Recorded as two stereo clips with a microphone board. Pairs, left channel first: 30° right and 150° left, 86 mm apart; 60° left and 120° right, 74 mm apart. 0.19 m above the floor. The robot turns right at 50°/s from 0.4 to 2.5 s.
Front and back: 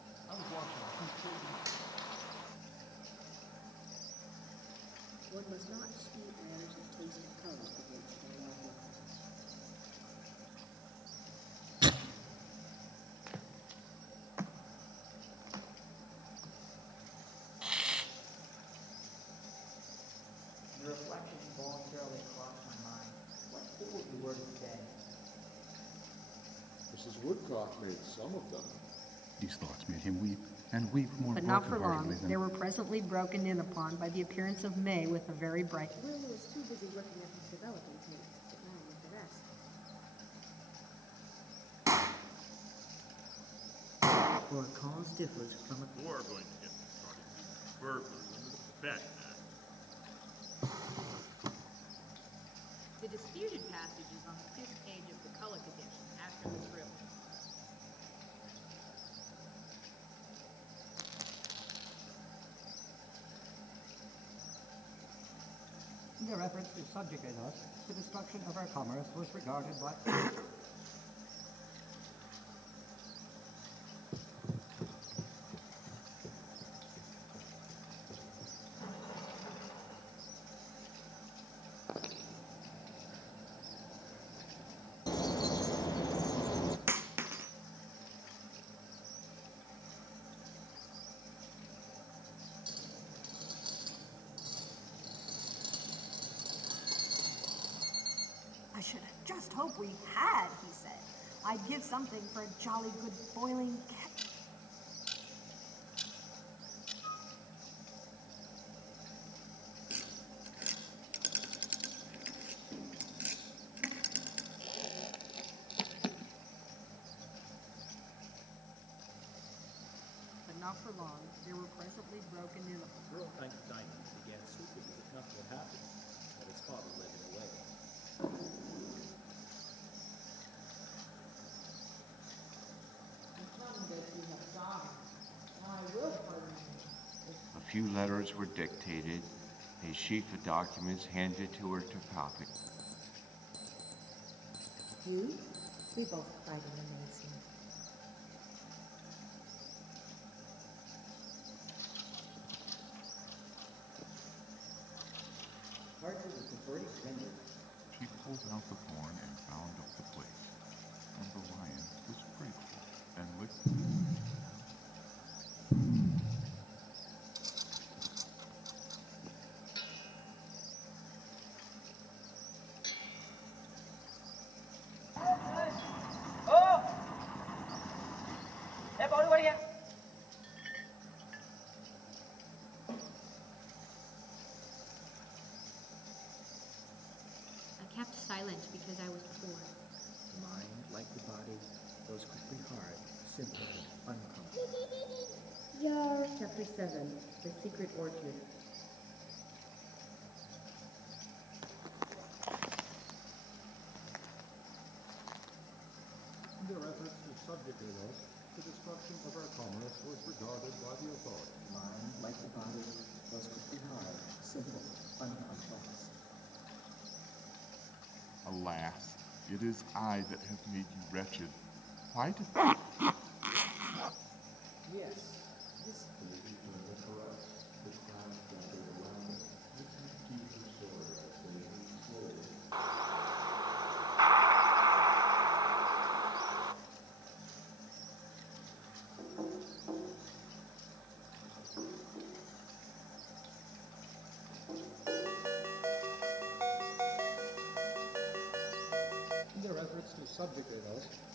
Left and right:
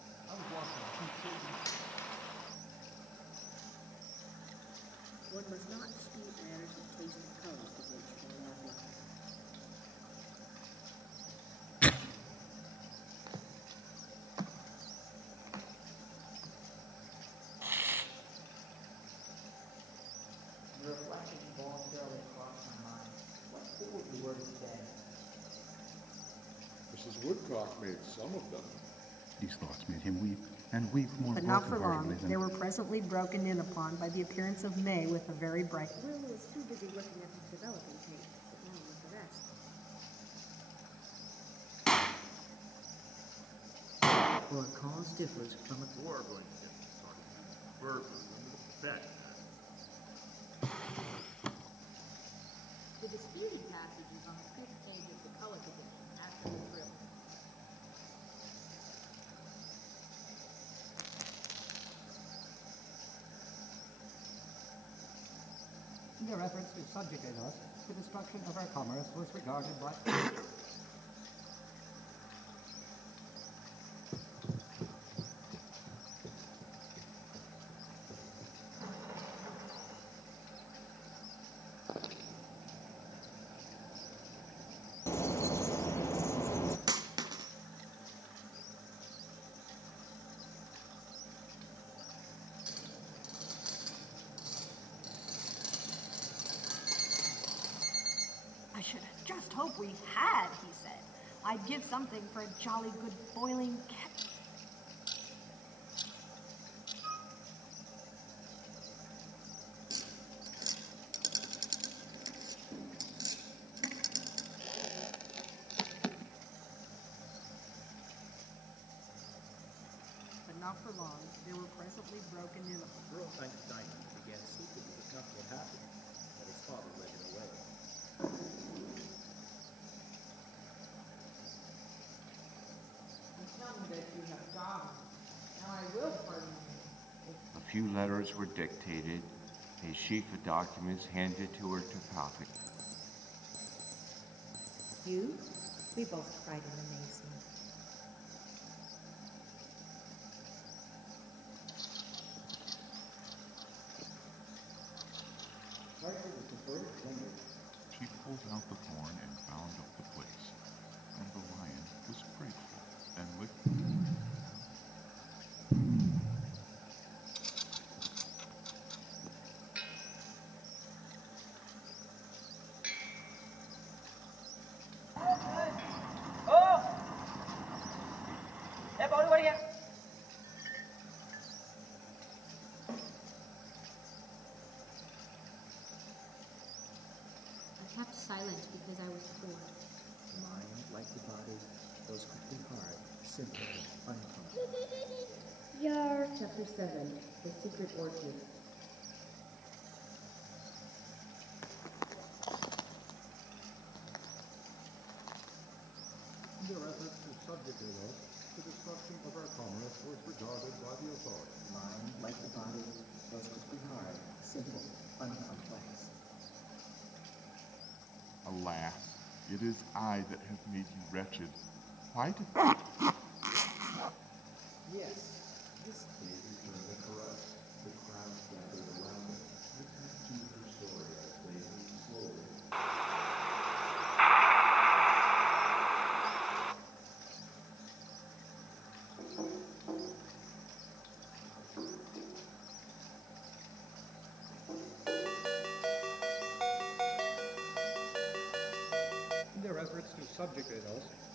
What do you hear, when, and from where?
0.3 s a man speaking: 115° right, 7 m; by 1.6 s 60° right, 7 m
1.6 s a dropped coin: 100° left, 5.5 m; by 2.2 s 130° left, 5.5 m
5.3 s a woman speaking: 125° left, 3.5 m
11.8 s tearing paper: 130° left, 1.2 m
13.3 s footsteps: 130° right, 1.9 m; by 16.6 s 175° right, 3 m
17.6 s a hiss: 140° right, 1.8 m
20.7 s a man speaking: 85° right, 8.5 m
26.9 s a man speaking: 15° right, 3.5 m
29.4 s a man speaking: 80° left, 1.0 m
31.4 s a woman speaking: 85° left, 1.3 m
36.0 s a woman speaking: 75° right, 2.5 m
41.9 s a gunshot: 135° left, 1.3 m
44.5 s a man speaking: 160° right, 3 m
46.0 s a man speaking: 130° right, 2.5 m
50.6 s a drawer: 135° left, 0.6 m
53.0 s a woman speaking: 65° left, 2 m
56.4 s knocking: 75° right, 7.5 m
61.0 s a pop: 160° right, 7.5 m
66.2 s a man speaking: 85° left, 1.3 m
70.0 s a cough: 160° left, 1.1 m
74.1 s running footsteps: 145° left, 0.5 m; by 79.7 s 90° right, 7.5 m
78.8 s a rattle: 70° right, 5.5 m
81.9 s breathing: 110° right, 4.5 m
85.1 s a bird: 5° left, 1.8 m
86.9 s a dropped coin: 150° right, 1.1 m
92.7 s a clink: 160° left, 5.5 m
96.9 s an alarm clock: 160° left, 2 m
98.7 s a woman speaking: 115° left, 1.5 m
104.2 s ticking: 45° left, 3 m
107.0 s a flute: 50° right, 2.5 m
109.9 s tapping: 140° right, 4 m
114.6 s a squeak: 15° right, 1.5 m
120.5 s a woman speaking: 95° left, 1.4 m
123.1 s a man speaking: 5° left, 3.5 m
128.2 s a sliding door: 5° right, 10 m
133.4 s a woman speaking: 165° left, 6.5 m
137.5 s a man speaking: 145° right, 1.2 m
142.6 s an alarm clock: 65° right, 3.5 m
145.0 s a woman speaking: 175° right, 3.5 m
151.7 s a bird: 30° left, 2.5 m
156.0 s a man speaking: 125° right, 4 m
157.9 s a man speaking: straight ahead, 1.1 m
163.7 s an explosion: 70° right, 0.9 m
167.3 s a bird: 135° left, 1.8 m
169.8 s a bell: 50° right, 4 m
175.2 s a shout: 80° right, 1.4 m
180.4 s a clink: 140° right, 0.9 m
182.9 s a snare drum: 50° right, 7.5 m
187.8 s a woman speaking: 110° right, 2 m
190.3 s a man speaking: 140° right, 3 m
193.5 s a child speaking: 15° right, 2.5 m
196.4 s a woman speaking: 135° right, 3 m
201.6 s footsteps: 120° left, 1.2 m; by 206.5 s 10° left, 3.5 m
206.6 s a man speaking: 15° left, 2.5 m
211.6 s a man speaking: 5° right, 10 m
218.4 s a man speaking: 35° left, 1.0 m
222.6 s a zipper: 150° right, 0.6 m
224.9 s a man speaking: 165° right, 4.5 m
226.2 s a man speaking: 175° left, 10 m
232.7 s an explosion: 150° left, 1.0 m
239.2 s knocking: 160° right, 9.5 m
245.1 s a ringtone: 160° left, 0.5 m
249.5 s a man speaking: 165° left, 3 m